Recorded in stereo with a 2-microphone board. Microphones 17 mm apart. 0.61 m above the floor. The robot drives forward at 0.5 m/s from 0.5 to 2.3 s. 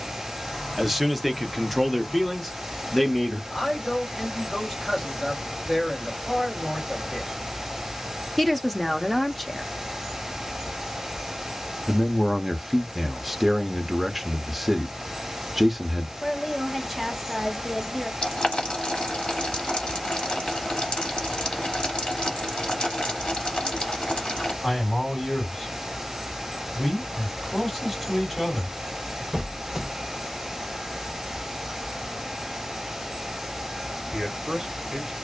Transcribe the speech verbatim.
As soon as they could control their feelings, they made her. I don't envy those cousins up there in the far north a bit. Peters was now in an armchair. The men were on their feet now, staring in the direction of the city. Jason had... Where Leo had chastised the adherents. I am all yours. We are closest to each other. He had first pinched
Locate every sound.
0.8 s a man speaking: centre (ahead or behind), 0.8 m
3.5 s a man speaking: 5° left (ahead or behind), 1.8 m
8.4 s a woman speaking: 5° left (ahead or behind), 0.6 m
11.9 s a man speaking: 5° right (ahead or behind), 0.6 m
16.2 s a woman speaking: centre (ahead or behind), 1.2 m
18.2 s boiling: 75° left (ahead or behind), 1.2 m
24.6 s a man speaking: 10° left (ahead or behind), 2 m
29.3 s a squeak: 30° right (ahead or behind), 0.8 m
34.1 s a man speaking: 30° right (ahead or behind), 1.5 m